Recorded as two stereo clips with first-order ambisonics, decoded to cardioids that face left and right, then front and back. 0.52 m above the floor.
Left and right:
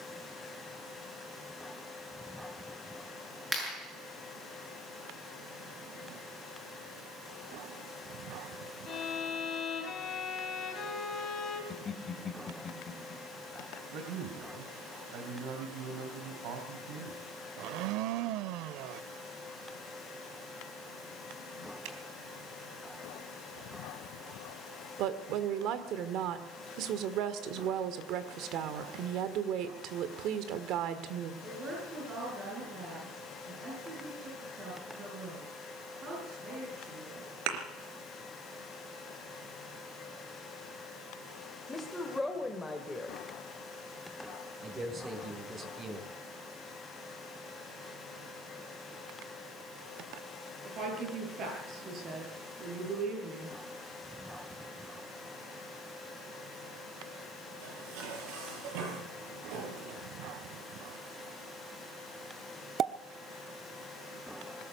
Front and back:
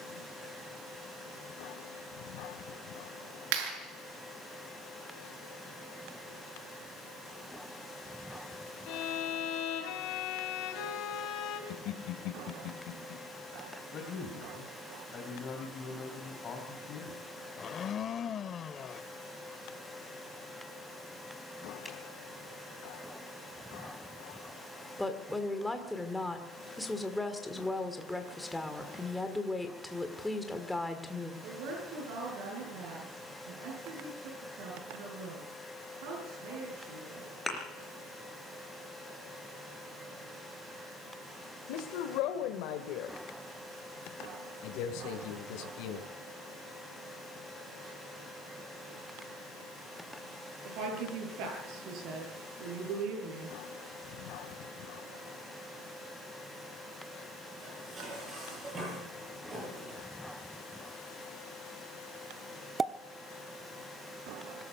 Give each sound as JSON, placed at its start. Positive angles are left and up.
{"t": 3.5, "sound": "a clap", "azimuth_deg": -175, "distance_m": 8.0}
{"t": 8.9, "sound": "a violin", "azimuth_deg": 25, "distance_m": 3.0}
{"t": 11.7, "sound": "laughter", "azimuth_deg": 25, "distance_m": 3.0}
{"t": 13.9, "sound": "a man speaking", "azimuth_deg": -60, "distance_m": 3.5}
{"t": 17.6, "sound": "a blender", "azimuth_deg": -65, "distance_m": 0.6}
{"t": 21.8, "sound": "a finger snap", "azimuth_deg": -95, "distance_m": 3.5}
{"t": 25.0, "sound": "a woman speaking", "azimuth_deg": -85, "distance_m": 1.7}
{"t": 31.4, "sound": "a woman speaking", "azimuth_deg": -155, "distance_m": 7.5}
{"t": 37.5, "sound": "a thud", "azimuth_deg": -85, "distance_m": 3.5}
{"t": 41.7, "sound": "a woman speaking", "azimuth_deg": 10, "distance_m": 1.6}
{"t": 44.6, "sound": "a man speaking", "azimuth_deg": -20, "distance_m": 5.5}
{"t": 50.6, "sound": "a woman speaking", "azimuth_deg": -145, "distance_m": 9.0}
{"t": 57.6, "sound": "dishes clattering", "azimuth_deg": -110, "distance_m": 9.0}
{"t": 62.8, "sound": "a pop", "azimuth_deg": -120, "distance_m": 0.9}